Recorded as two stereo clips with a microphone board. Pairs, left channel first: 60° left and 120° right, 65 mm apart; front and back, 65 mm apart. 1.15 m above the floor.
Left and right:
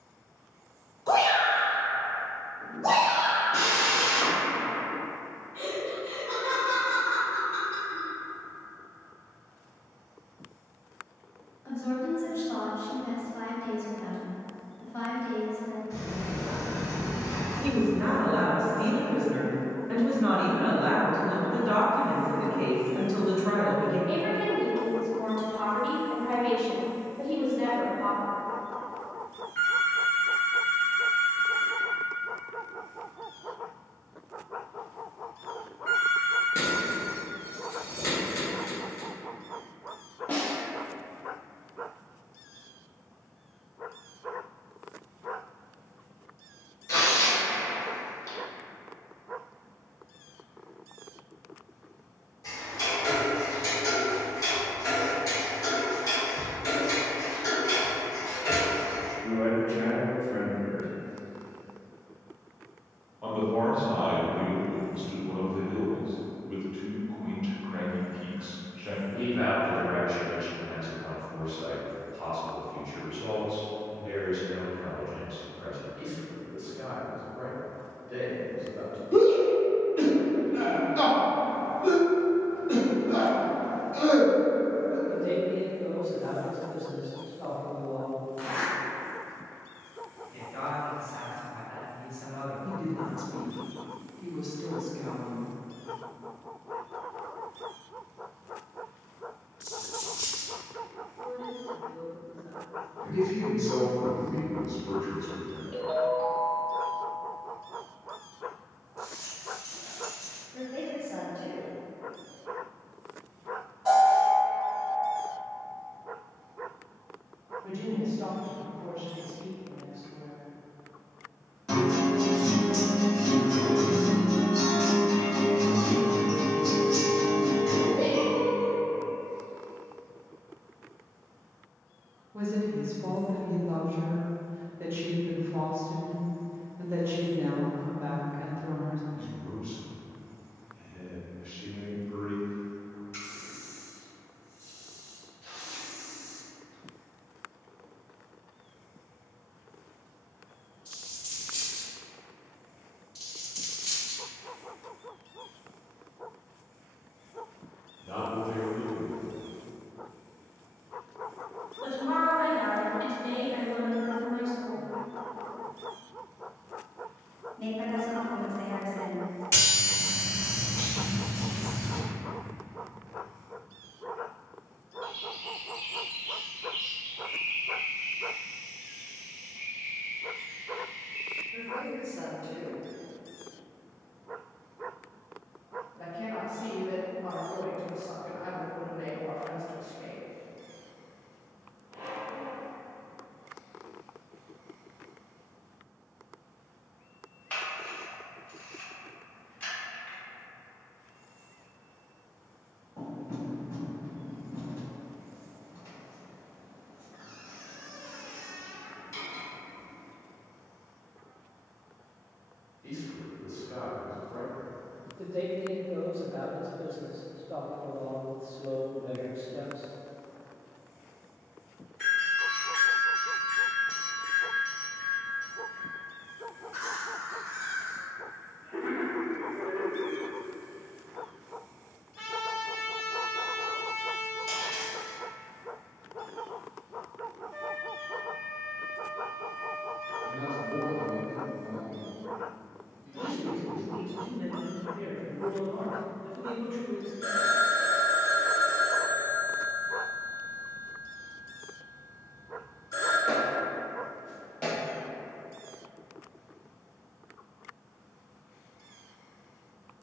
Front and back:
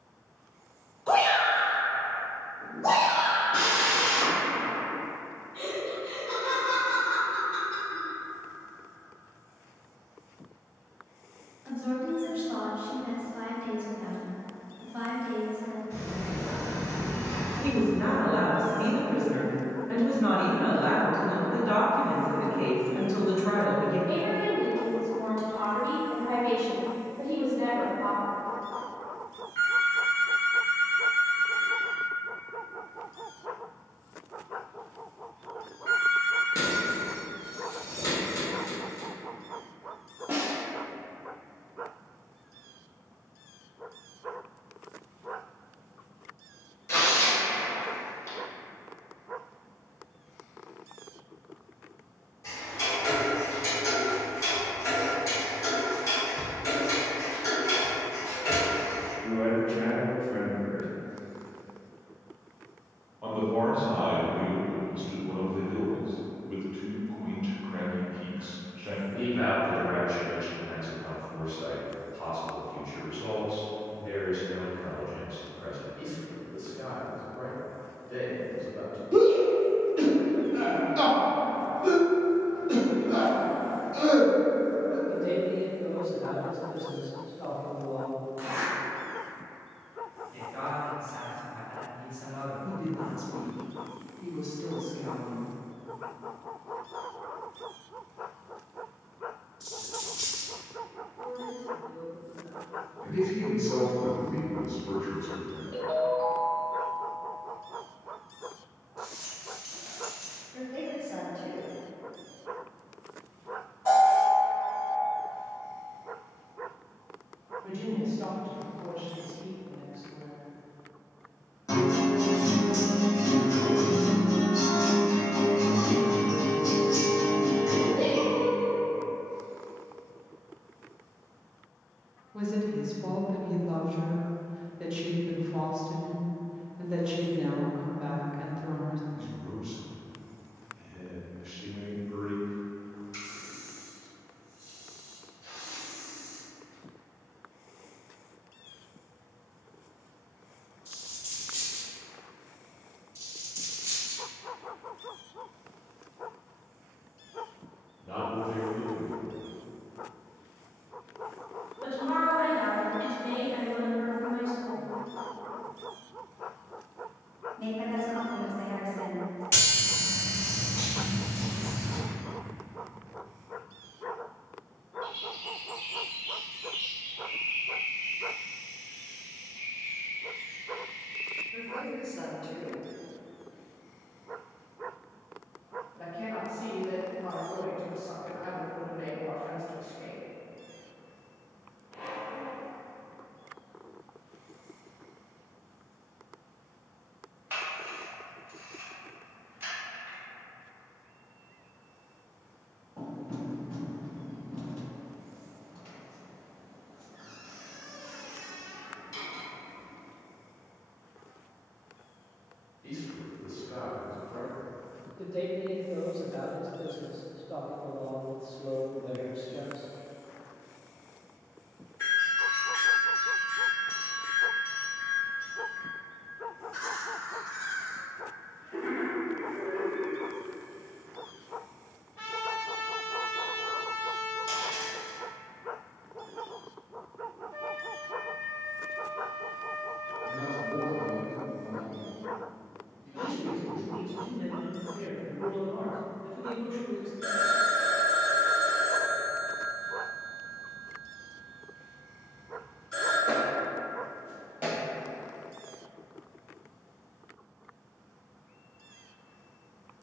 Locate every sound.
1.1 s a shout: 75° left, 0.6 m; by 3.8 s 50° right, 1.7 m
3.5 s a drill: 70° left, 1.0 m
5.5 s laughter: 70° right, 1.5 m
11.7 s a woman speaking: 115° left, 0.9 m
15.9 s a sliding door: 45° left, 1.0 m
17.6 s a woman speaking: 35° right, 1.8 m
24.1 s a woman speaking: 155° left, 1.0 m
29.6 s a phone ringing: 20° left, 1.0 m
36.5 s breaking glass: 20° left, 0.7 m
40.3 s a snare drum: 125° left, 0.5 m
46.9 s tearing paper: 35° left, 0.7 m
52.4 s ticking: 35° left, 1.0 m
59.2 s a man speaking: 65° left, 0.6 m
63.2 s a man speaking: 155° right, 0.7 m
69.1 s a man speaking: 35° right, 2.0 m
76.0 s a man speaking: 50° right, 1.5 m
79.1 s a shout: 115° left, 1.2 m
85.1 s a man speaking: 35° right, 1.5 m
88.4 s a zipper: 125° left, 0.6 m
90.3 s a man speaking: 65° left, 1.4 m
92.6 s a woman speaking: 35° right, 0.8 m
99.6 s a dropped coin: 85° left, 1.5 m
101.2 s a woman speaking: 5° left, 1.0 m
103.0 s a man speaking: 45° left, 0.9 m
105.7 s a ringtone: 30° right, 1.8 m
109.0 s a rattle: 95° left, 0.7 m
110.5 s a woman speaking: 65° right, 1.8 m
113.8 s an alarm: 40° right, 1.7 m
117.6 s a woman speaking: 125° right, 0.7 m
121.7 s a guitar: 20° right, 1.2 m
128.0 s a giggle: 85° left, 1.8 m
132.3 s a woman speaking: 105° right, 0.5 m
139.1 s a man speaking: 95° left, 0.6 m
143.1 s a running tap: 15° left, 0.9 m
145.4 s tearing paper: 20° right, 1.6 m
150.8 s a dropped coin: 125° left, 1.5 m
153.2 s a dropped coin: 155° left, 1.3 m
158.0 s a man speaking: 25° right, 1.9 m
161.8 s a woman speaking: 60° left, 1.2 m
167.6 s a woman speaking: 15° right, 1.9 m
169.5 s a chime: 35° left, 1.3 m
175.0 s a bird: 35° right, 1.9 m
181.5 s a woman speaking: 80° right, 1.2 m
185.9 s a woman speaking: 60° left, 0.8 m
191.9 s a squeak: 70° right, 0.8 m
197.5 s a camera shutter: 125° left, 0.9 m
203.0 s knocking: 75° left, 1.4 m
209.1 s cutlery clinking: 25° left, 1.1 m
212.8 s a man speaking: 25° left, 1.3 m
215.2 s a man speaking: 70° right, 1.6 m
222.0 s a doorbell: 35° right, 1.9 m
226.7 s laughter: 70° right, 0.9 m
232.2 s a trumpet: 40° right, 1.1 m
234.5 s a dropped coin: 30° right, 1.9 m
237.5 s a flute: 165° left, 0.7 m
240.2 s a man speaking: 55° right, 1.7 m
243.1 s a man speaking: 55° right, 1.9 m
247.2 s a phone ringing: 80° left, 0.9 m
253.3 s footsteps: 150° left, 1.1 m; by 254.8 s 125° left, 1.6 m